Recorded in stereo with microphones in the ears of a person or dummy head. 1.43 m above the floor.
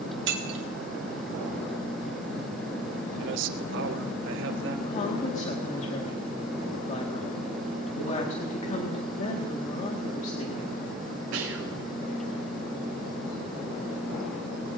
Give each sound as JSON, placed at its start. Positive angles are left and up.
{"t": 0.3, "sound": "breaking glass", "side_deg": -70, "distance_m": 2.0}
{"t": 3.2, "sound": "a man speaking", "side_deg": -70, "distance_m": 1.4}
{"t": 4.9, "sound": "a woman speaking", "side_deg": 40, "distance_m": 1.9}
{"t": 11.3, "sound": "whispering", "side_deg": -70, "distance_m": 2.0}